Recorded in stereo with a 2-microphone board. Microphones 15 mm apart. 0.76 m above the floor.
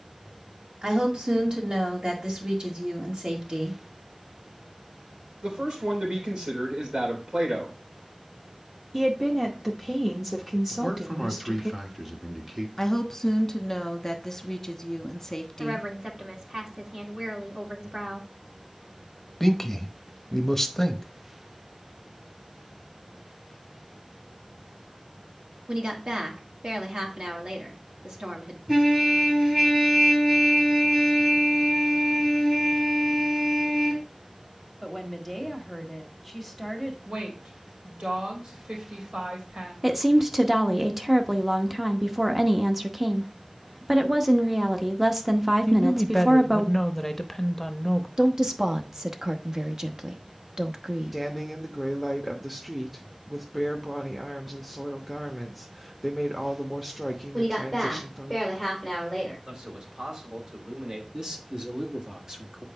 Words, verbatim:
I hope soon to know that this reaches you in safety. The first one to be considered is that of Plato. He had been at the pains of consulting Apart from our three factors of indication. I hope soon to know that this reaches you in safety. The Reverend Septimus passed his hand wearily over his brow. Binky, we must think. When he got back, barely half an hour later, the storm had... When Medea heard it, she started... Wait, dogs, fifty-five pounds. It seemed to Dolly a terribly long time before any answer came. But it was in reality less than five you minutes before a boat... know that I depend on no... Don't despond, said Carton very gently. Don't grieve. Standing in the gray light of the street, with bare brawny arms and soiled garments, they made all the more striking when he got back, from... barely half an hour later. Thus it was possible to illuminate... This is a LibriVox recording.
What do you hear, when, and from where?
0.8 s a woman speaking: 60° right (ahead or behind), 2 m
5.4 s a man speaking: 75° right (ahead or behind), 3 m
8.9 s a woman speaking: 15° right (ahead or behind), 1.0 m
10.7 s a man speaking: 15° right (ahead or behind), 1.5 m
12.8 s a woman speaking: 25° left (ahead or behind), 1.0 m
15.6 s a woman speaking: 50° right (ahead or behind), 1.9 m
19.4 s a man speaking: 25° left (ahead or behind), 0.9 m
25.7 s a woman speaking: 55° right (ahead or behind), 1.7 m
28.7 s a trumpet: 35° right (ahead or behind), 2.5 m
34.8 s a woman speaking: 5° right (ahead or behind), 1.6 m
37.0 s a woman speaking: 80° right, 3.5 m
39.8 s a woman speaking: 10° right (ahead or behind), 0.9 m
45.7 s a woman speaking: 25° left (ahead or behind), 0.7 m
48.2 s a woman speaking: 35° right (ahead or behind), 0.9 m
51.1 s a woman speaking: centre (ahead or behind), 0.8 m
57.3 s a woman speaking: 5° right (ahead or behind), 1.9 m
59.5 s a man speaking: 50° right (ahead or behind), 2.5 m
61.1 s a man speaking: 35° right (ahead or behind), 1.7 m